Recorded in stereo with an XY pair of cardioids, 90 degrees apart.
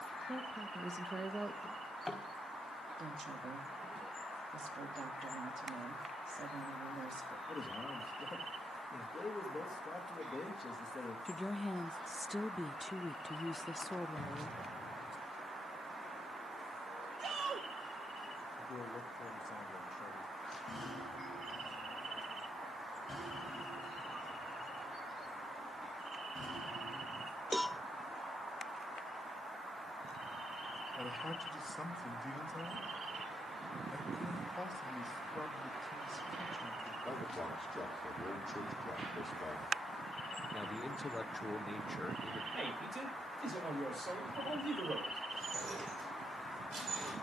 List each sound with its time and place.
0.3 s a woman speaking: 20° right, 1.9 m
1.6 s a drawer: 15° left, 4.5 m
3.0 s a woman speaking: 45° right, 3 m
7.5 s a man speaking: 30° left, 3.5 m
11.2 s a woman speaking: 15° left, 0.6 m
14.2 s an explosion: 30° right, 6 m
17.2 s a shout: 55° right, 1.7 m
18.6 s a man speaking: 50° left, 1.8 m
20.7 s a rattle: 35° left, 7 m
27.5 s a cowbell: straight ahead, 0.7 m
31.0 s a man speaking: 15° left, 3.5 m
37.0 s a man speaking: 15° left, 5.5 m
40.5 s a man speaking: 20° left, 1.7 m
42.5 s a man speaking: 40° right, 9 m
45.3 s dishes clattering: 55° right, 4.5 m